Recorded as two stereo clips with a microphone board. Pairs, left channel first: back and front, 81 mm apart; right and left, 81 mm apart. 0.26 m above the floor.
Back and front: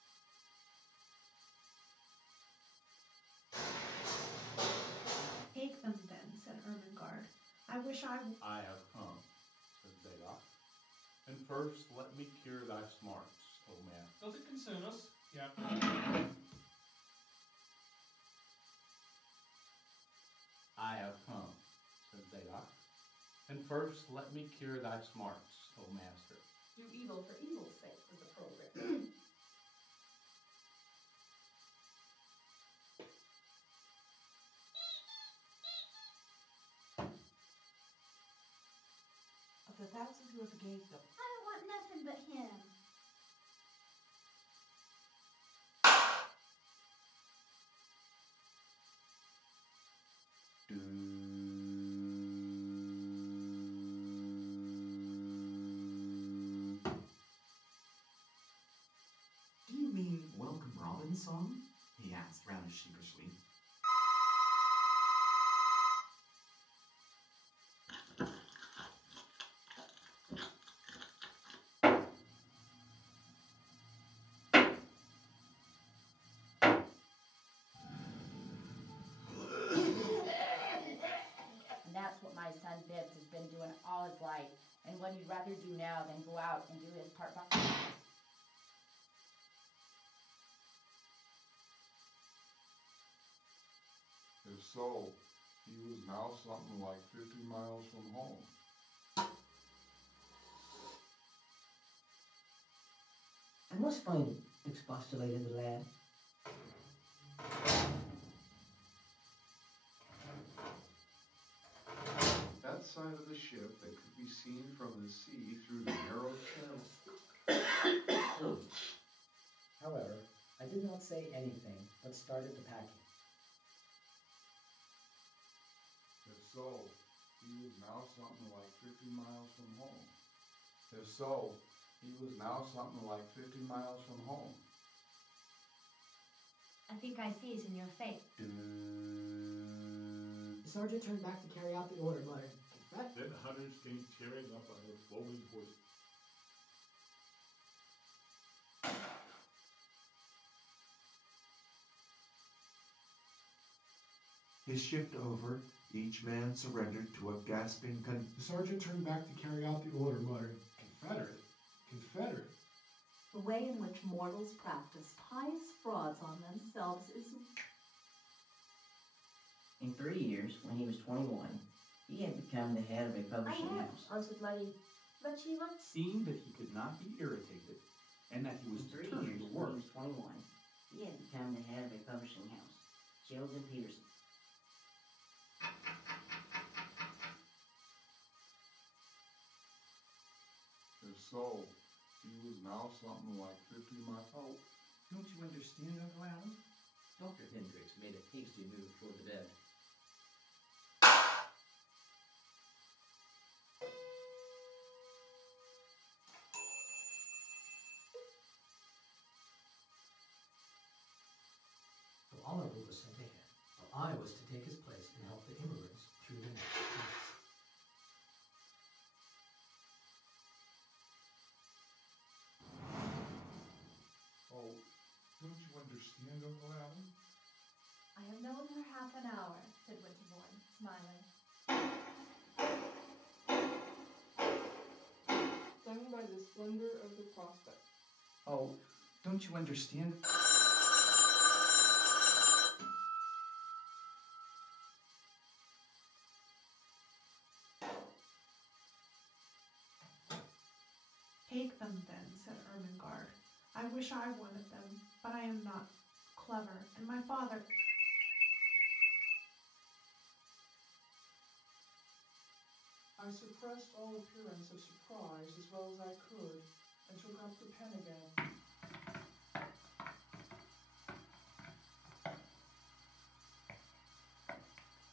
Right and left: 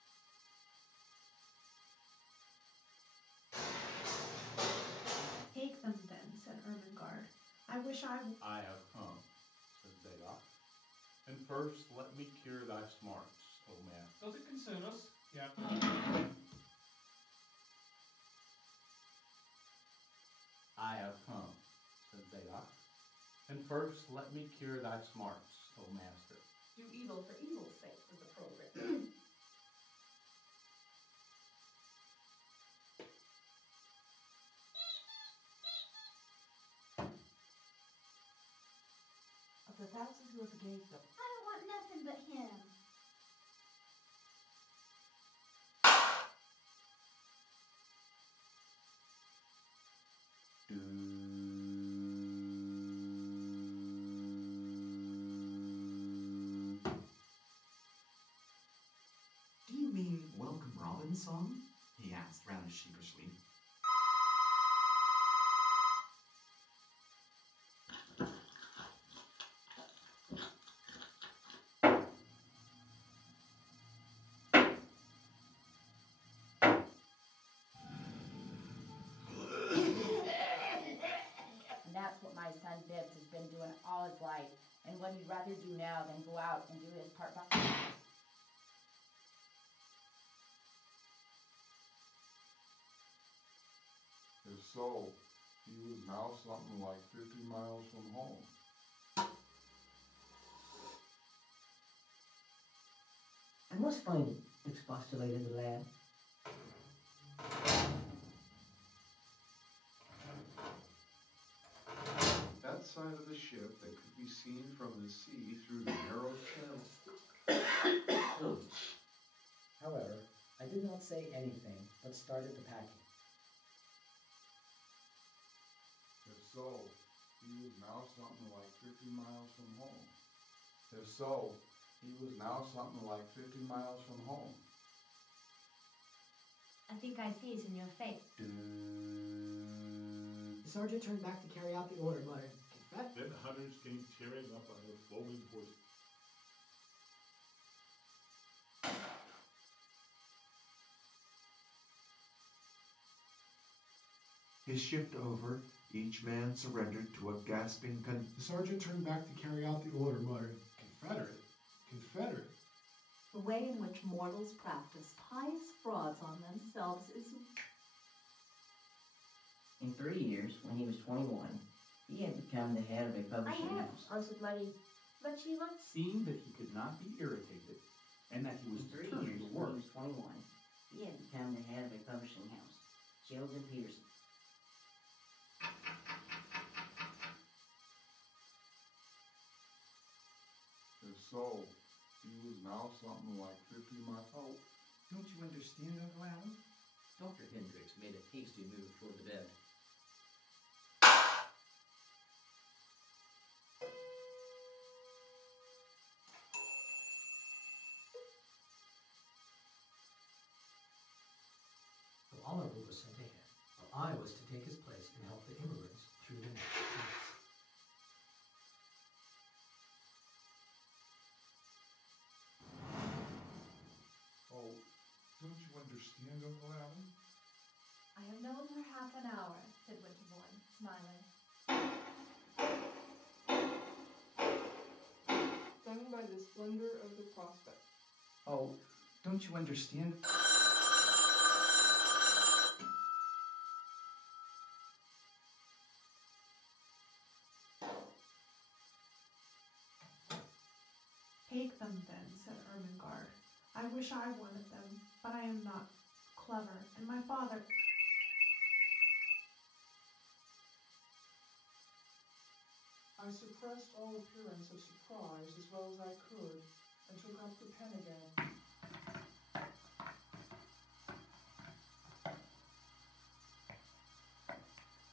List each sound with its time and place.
3.5 s footsteps: 150° right, 1.7 m; by 5.4 s 170° left, 2 m
5.5 s a woman speaking: 30° right, 0.9 m
8.4 s a man speaking: 155° left, 1.3 m
14.2 s a man speaking: 90° right, 1.7 m
15.6 s a drawer: 110° right, 0.6 m
20.8 s a man speaking: 120° left, 1.1 m
26.8 s a woman speaking: 175° right, 1.9 m
28.7 s throat clearing: straight behind, 2 m
33.0 s footsteps: 5° right, 0.9 m
34.7 s a squeak: 155° right, 1.4 m
37.0 s a thud: 145° right, 1.7 m
39.7 s a woman speaking: 95° left, 1.0 m
41.2 s a woman speaking: 30° right, 1.6 m
45.8 s a clap: 35° right, 1.2 m
50.7 s singing: 115° right, 0.7 m
56.9 s a thud: 135° right, 0.9 m
59.7 s a man speaking: 175° right, 1.9 m
63.8 s a phone ringing: 130° right, 1.6 m
67.9 s chewing: 90° right, 0.6 m
71.8 s hammering: 85° left, 0.5 m
77.7 s a cough: 170° right, 1.9 m
81.8 s a woman speaking: 120° left, 1.2 m
87.5 s an explosion: 25° right, 0.5 m
94.4 s a man speaking: 60° left, 1.2 m
99.2 s a thud: 155° left, 1.4 m
103.7 s a man speaking: 115° right, 1.3 m
106.5 s a rattle: 175° left, 1.5 m
112.6 s a man speaking: 160° right, 1.7 m
115.8 s a cough: 40° left, 1.1 m
119.8 s a man speaking: 160° left, 2 m
126.2 s a man speaking: 160° left, 2 m
130.9 s a man speaking: 40° left, 1.1 m
136.9 s a woman speaking: 140° right, 0.9 m
138.4 s singing: 165° left, 2 m
140.6 s a man speaking: 165° right, 2 m
143.1 s a man speaking: 165° left, 2 m
148.8 s a gunshot: 160° left, 0.7 m
154.7 s a man speaking: 170° left, 2 m
158.4 s a man speaking: 170° right, 2 m
163.3 s a woman speaking: 145° right, 1.8 m
167.6 s a finger snap: 155° right, 1.3 m
169.8 s a man speaking: 130° right, 1.2 m
173.4 s a woman speaking: 150° right, 2 m
175.8 s a man speaking: 70° right, 1.1 m
178.7 s a man speaking: 175° right, 1.1 m
185.6 s ticking: 155° right, 2.5 m
191.0 s a man speaking: 115° right, 1.0 m
194.3 s a man speaking: 150° left, 1.6 m
197.2 s a man speaking: 175° left, 2 m
201.0 s a clap: 170° right, 2.5 m
203.8 s a piano: 40° left, 1.3 m
206.3 s a chime: 145° left, 1.5 m
208.1 s a cowbell: 65° right, 1.0 m
212.3 s a man speaking: 155° right, 2.5 m
216.4 s crushing: 155° right, 2.5 m
222.6 s a whoosh: 40° left, 1.1 m
224.5 s a man speaking: 150° right, 2 m
228.2 s a woman speaking: 160° left, 1.4 m
231.7 s ticking: 145° right, 0.7 m
235.8 s a woman speaking: 165° right, 2 m
238.5 s a man speaking: 120° right, 0.9 m
240.2 s a phone ringing: 150° left, 0.7 m
242.8 s a guitar: 155° right, 2 m
247.8 s a pop: 90° left, 0.5 m
250.0 s a microwave: 175° right, 2.5 m
251.5 s a woman speaking: 80° right, 1.8 m
257.7 s an alarm: 165° left, 2 m
263.2 s a woman speaking: 140° right, 1.5 m
268.4 s typing on a keyboard: 115° left, 0.7 m